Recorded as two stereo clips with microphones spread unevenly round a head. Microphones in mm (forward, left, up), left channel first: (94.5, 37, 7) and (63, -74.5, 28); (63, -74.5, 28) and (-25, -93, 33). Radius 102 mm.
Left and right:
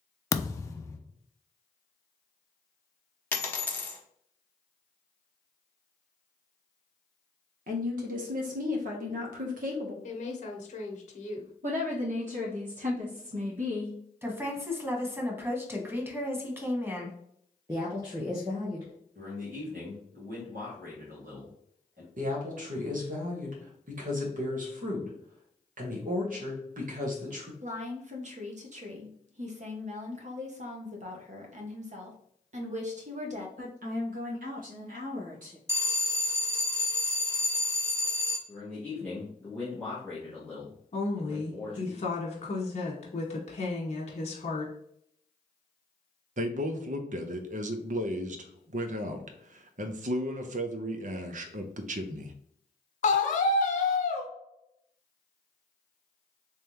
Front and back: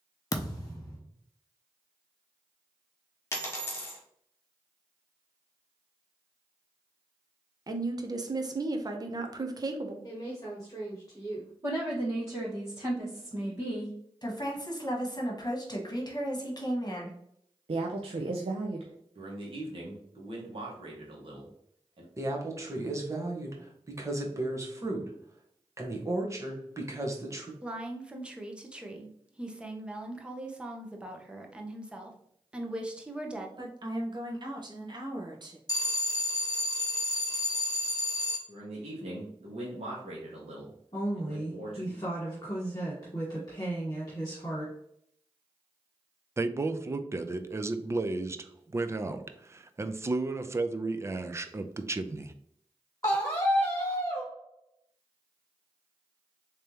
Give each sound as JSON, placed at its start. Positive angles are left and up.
{"t": 0.3, "sound": "a thud", "azimuth_deg": 15, "distance_m": 0.6}
{"t": 3.3, "sound": "a dropped coin", "azimuth_deg": -5, "distance_m": 0.8}
{"t": 7.7, "sound": "a woman speaking", "azimuth_deg": -120, "distance_m": 0.9}
{"t": 10.0, "sound": "a woman speaking", "azimuth_deg": 75, "distance_m": 1.0}
{"t": 11.6, "sound": "a woman speaking", "azimuth_deg": -105, "distance_m": 1.5}
{"t": 14.2, "sound": "a woman speaking", "azimuth_deg": -35, "distance_m": 1.4}
{"t": 17.7, "sound": "a woman speaking", "azimuth_deg": -175, "distance_m": 0.5}
{"t": 19.1, "sound": "a man speaking", "azimuth_deg": -145, "distance_m": 1.7}
{"t": 22.2, "sound": "a woman speaking", "azimuth_deg": -110, "distance_m": 1.4}
{"t": 27.6, "sound": "a woman speaking", "azimuth_deg": -90, "distance_m": 1.0}
{"t": 33.6, "sound": "a woman speaking", "azimuth_deg": -130, "distance_m": 1.4}
{"t": 35.7, "sound": "a bell", "azimuth_deg": -35, "distance_m": 0.9}
{"t": 38.5, "sound": "a man speaking", "azimuth_deg": 160, "distance_m": 0.8}
{"t": 40.9, "sound": "a woman speaking", "azimuth_deg": 65, "distance_m": 1.2}
{"t": 46.4, "sound": "a man speaking", "azimuth_deg": -105, "distance_m": 0.5}
{"t": 53.0, "sound": "a scream", "azimuth_deg": 80, "distance_m": 1.3}